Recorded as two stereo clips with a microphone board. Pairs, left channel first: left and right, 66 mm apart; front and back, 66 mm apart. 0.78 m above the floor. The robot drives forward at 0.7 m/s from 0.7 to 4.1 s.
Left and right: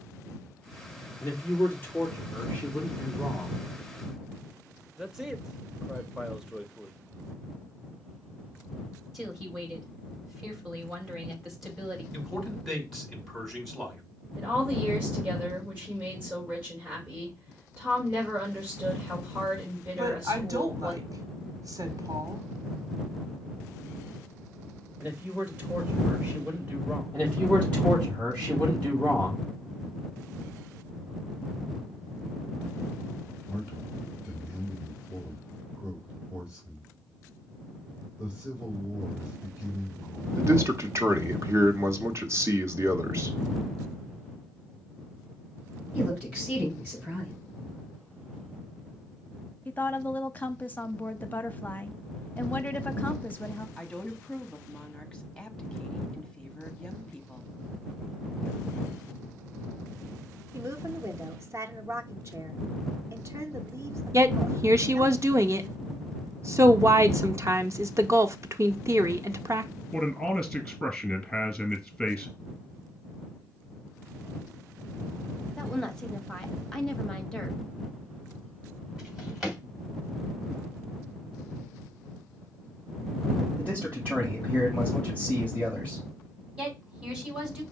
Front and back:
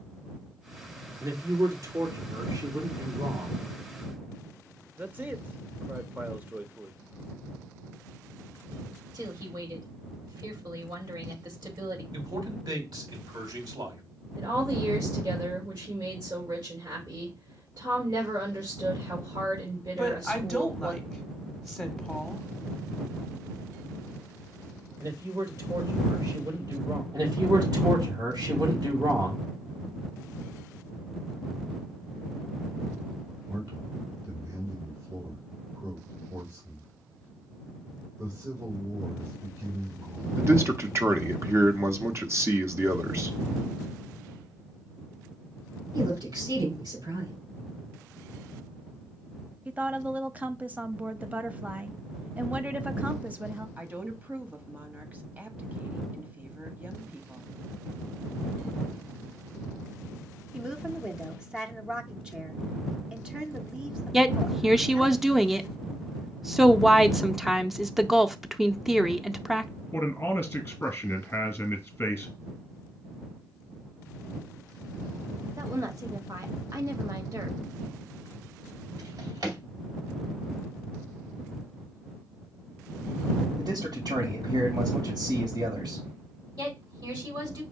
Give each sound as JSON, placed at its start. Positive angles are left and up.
{"t": 1.2, "sound": "a man speaking", "azimuth_deg": 145, "distance_m": 2.5}
{"t": 5.0, "sound": "a man speaking", "azimuth_deg": -165, "distance_m": 0.6}
{"t": 9.1, "sound": "a woman speaking", "azimuth_deg": -175, "distance_m": 1.9}
{"t": 12.1, "sound": "a man speaking", "azimuth_deg": 180, "distance_m": 2.5}
{"t": 14.4, "sound": "a woman speaking", "azimuth_deg": -175, "distance_m": 2.5}
{"t": 19.9, "sound": "a woman speaking", "azimuth_deg": -90, "distance_m": 1.4}
{"t": 25.0, "sound": "a man speaking", "azimuth_deg": -160, "distance_m": 2.0}
{"t": 27.1, "sound": "a man speaking", "azimuth_deg": 165, "distance_m": 4.0}
{"t": 33.5, "sound": "a man speaking", "azimuth_deg": -165, "distance_m": 2.5}
{"t": 40.4, "sound": "a man speaking", "azimuth_deg": -130, "distance_m": 0.9}
{"t": 45.9, "sound": "a woman speaking", "azimuth_deg": 170, "distance_m": 3.5}
{"t": 49.6, "sound": "a woman speaking", "azimuth_deg": 130, "distance_m": 0.5}
{"t": 53.8, "sound": "a woman speaking", "azimuth_deg": 150, "distance_m": 0.8}
{"t": 60.5, "sound": "a woman speaking", "azimuth_deg": -105, "distance_m": 0.7}
{"t": 64.1, "sound": "a woman speaking", "azimuth_deg": -95, "distance_m": 0.5}
{"t": 69.9, "sound": "a man speaking", "azimuth_deg": 20, "distance_m": 1.1}
{"t": 75.6, "sound": "a woman speaking", "azimuth_deg": 170, "distance_m": 0.8}
{"t": 79.0, "sound": "a drawer", "azimuth_deg": -175, "distance_m": 3.0}
{"t": 83.6, "sound": "a man speaking", "azimuth_deg": 165, "distance_m": 4.0}
{"t": 86.6, "sound": "a woman speaking", "azimuth_deg": -170, "distance_m": 2.5}